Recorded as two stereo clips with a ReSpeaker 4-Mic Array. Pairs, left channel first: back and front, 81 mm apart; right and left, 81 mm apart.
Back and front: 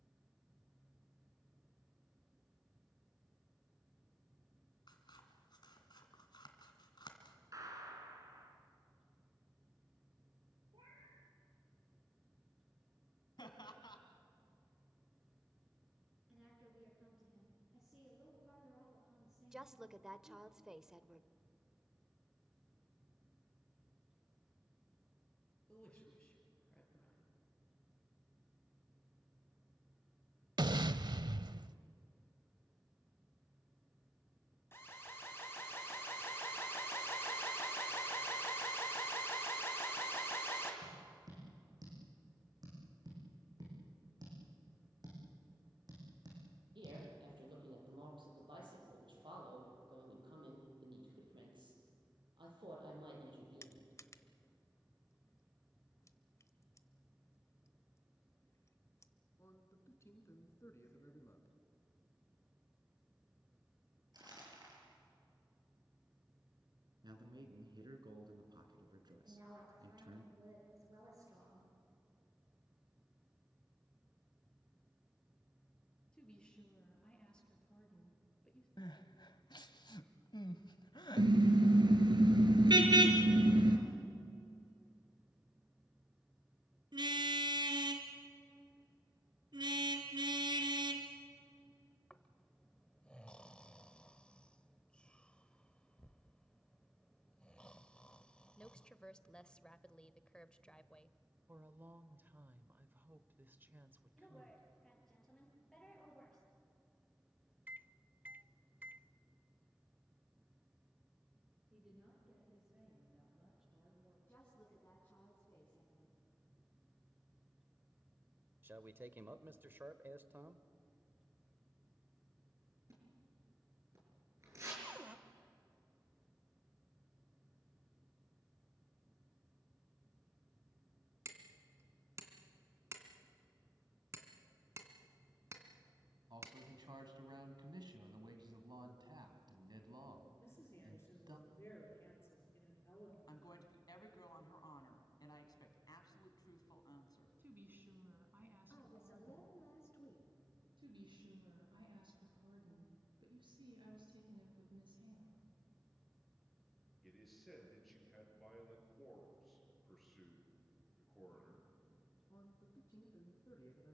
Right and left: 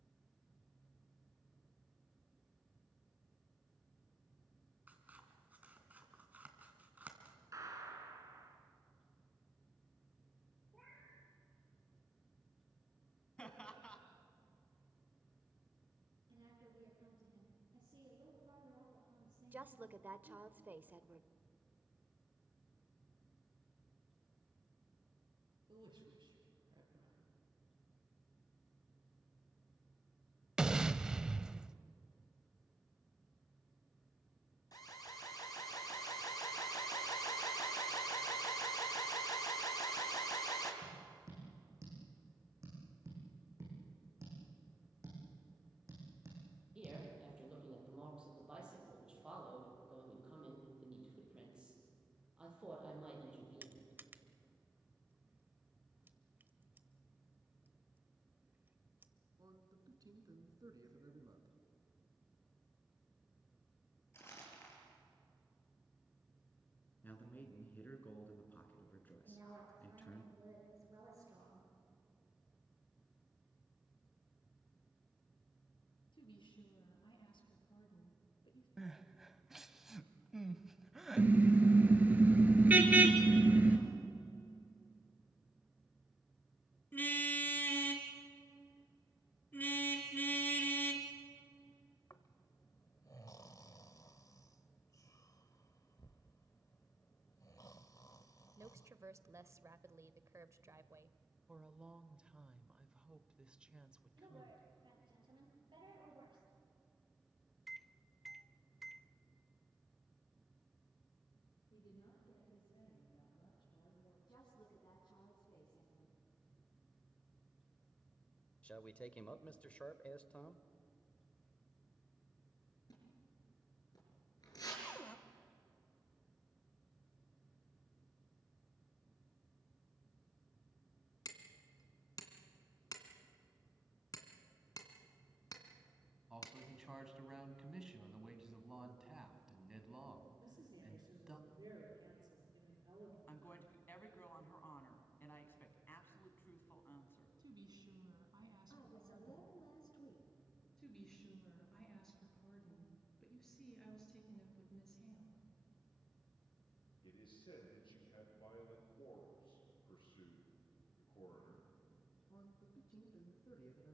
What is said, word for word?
Just look at that child's face, Edward. Foolish wish, Edna. Here, after looking at the marks of the bicycle which followed those new coming with the neat footprints, I thought I might intervene. On the fifteenth and thirtieth of every month. Now the maiden hid her gold in the pocket of her dress. Now our clan turned... may live as well as strong. To be sure, I ask your pardon, but you... Noakes traversed less rapidly the curved driveway. For a long time, I've hoped this chance would come. Good word, friendly gentlemen. Better or worse? He did not get his way without much hard work. Just look at that child's face, Edward. Shall we take him up, Mister Sharp? Asked Tom. Also, he charged a round commission on the wages of Lon Taft and Ned Long. Missus Anderson was very handsome and elegant. I'm going to put every girl on her honor, and I expect absolute truthful answers. To be sure, I ask your pardon. I was alone last week. To be sure, I ask your pardon, but you see, I was taking up with Miss Hale. It is said that you had violent quarrels, pursued the coroner. On the fifteenth and thirtieth of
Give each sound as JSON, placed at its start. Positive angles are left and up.
{"t": 4.9, "sound": "scissors", "azimuth_deg": 160, "distance_m": 2.5}
{"t": 7.5, "sound": "a gunshot", "azimuth_deg": 45, "distance_m": 3.0}
{"t": 10.7, "sound": "a cat meowing", "azimuth_deg": -5, "distance_m": 4.5}
{"t": 13.4, "sound": "laughter", "azimuth_deg": -165, "distance_m": 3.0}
{"t": 16.3, "sound": "a woman speaking", "azimuth_deg": 85, "distance_m": 5.5}
{"t": 19.5, "sound": "a woman speaking", "azimuth_deg": 75, "distance_m": 0.8}
{"t": 25.7, "sound": "a woman speaking", "azimuth_deg": 105, "distance_m": 7.5}
{"t": 30.6, "sound": "an explosion", "azimuth_deg": 10, "distance_m": 0.6}
{"t": 34.7, "sound": "an alarm", "azimuth_deg": -125, "distance_m": 3.5}
{"t": 40.8, "sound": "tapping", "azimuth_deg": 35, "distance_m": 9.0}
{"t": 46.8, "sound": "a woman speaking", "azimuth_deg": 10, "distance_m": 9.0}
{"t": 53.6, "sound": "crushing", "azimuth_deg": 145, "distance_m": 0.9}
{"t": 59.4, "sound": "a man speaking", "azimuth_deg": 130, "distance_m": 3.5}
{"t": 64.1, "sound": "crumpling", "azimuth_deg": -30, "distance_m": 6.5}
{"t": 67.0, "sound": "a man speaking", "azimuth_deg": -20, "distance_m": 3.5}
{"t": 69.2, "sound": "a woman speaking", "azimuth_deg": 45, "distance_m": 6.5}
{"t": 76.1, "sound": "a woman speaking", "azimuth_deg": -100, "distance_m": 5.5}
{"t": 78.8, "sound": "crying", "azimuth_deg": 175, "distance_m": 1.0}
{"t": 81.2, "sound": "a car horn", "azimuth_deg": 20, "distance_m": 2.5}
{"t": 86.9, "sound": "a car horn", "azimuth_deg": -25, "distance_m": 2.0}
{"t": 92.1, "sound": "snoring", "azimuth_deg": -110, "distance_m": 0.9}
{"t": 98.6, "sound": "a woman speaking", "azimuth_deg": 110, "distance_m": 1.0}
{"t": 101.5, "sound": "a woman speaking", "azimuth_deg": 30, "distance_m": 1.0}
{"t": 104.2, "sound": "a woman speaking", "azimuth_deg": 95, "distance_m": 9.0}
{"t": 107.7, "sound": "a microwave", "azimuth_deg": 0, "distance_m": 0.7}
{"t": 111.7, "sound": "a woman speaking", "azimuth_deg": -70, "distance_m": 6.5}
{"t": 114.3, "sound": "a woman speaking", "azimuth_deg": -115, "distance_m": 4.5}
{"t": 118.6, "sound": "a man speaking", "azimuth_deg": -30, "distance_m": 0.9}
{"t": 122.9, "sound": "a splash", "azimuth_deg": -50, "distance_m": 6.5}
{"t": 124.8, "sound": "a cupboard door", "azimuth_deg": -45, "distance_m": 0.6}
{"t": 131.2, "sound": "hammering", "azimuth_deg": -50, "distance_m": 2.0}
{"t": 136.3, "sound": "a man speaking", "azimuth_deg": 10, "distance_m": 3.0}
{"t": 140.4, "sound": "a woman speaking", "azimuth_deg": 120, "distance_m": 6.5}
{"t": 143.3, "sound": "a woman speaking", "azimuth_deg": -150, "distance_m": 3.0}
{"t": 147.4, "sound": "a woman speaking", "azimuth_deg": 65, "distance_m": 3.5}
{"t": 148.7, "sound": "a woman speaking", "azimuth_deg": -125, "distance_m": 5.5}
{"t": 150.8, "sound": "a woman speaking", "azimuth_deg": -5, "distance_m": 6.5}
{"t": 157.0, "sound": "a man speaking", "azimuth_deg": -90, "distance_m": 7.0}
{"t": 162.3, "sound": "a man speaking", "azimuth_deg": -130, "distance_m": 3.5}